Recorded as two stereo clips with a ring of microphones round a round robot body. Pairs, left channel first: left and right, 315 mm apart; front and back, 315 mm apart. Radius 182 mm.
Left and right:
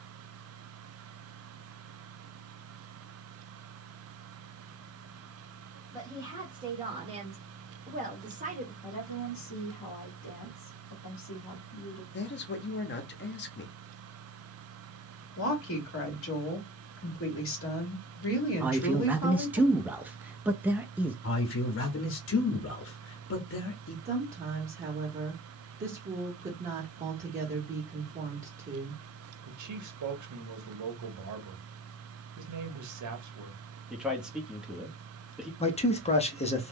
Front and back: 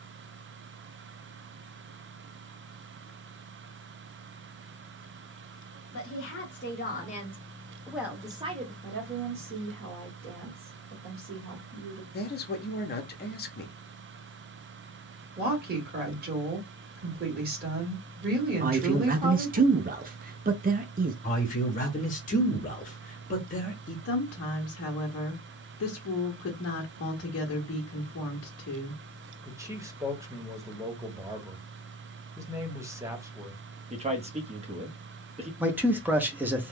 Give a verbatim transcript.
But he had stayed on and, well, decided let everyone see how I dance. Let them see how beautiful. That is what you are not to ask me. Lockie, cried Joel, completely stunned. Really and I truly, feel ravenous Polly? too, Ralph. But there is... I feel ravenous too, Ralph. But there is... Sometimes, however, this rule could not altogether be conformed to. The chief spokesman was the local barber. His name was Sapsworth. He tried speaking to it. He... My toothbrush is a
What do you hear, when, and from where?
5.9 s a woman speaking: 15° right, 1.6 m; by 8.7 s 135° right, 1.3 m
8.8 s a woman speaking: 120° left, 1.5 m
12.1 s a man speaking: 50° left, 0.7 m
15.4 s a woman speaking: 125° left, 1.7 m
18.6 s a man speaking: 170° right, 0.6 m
21.2 s a man speaking: 55° left, 0.8 m
24.1 s a woman speaking: 30° right, 1.3 m
29.4 s a man speaking: 100° right, 1.2 m
33.9 s a man speaking: 170° right, 1.1 m
35.6 s a man speaking: 105° left, 0.7 m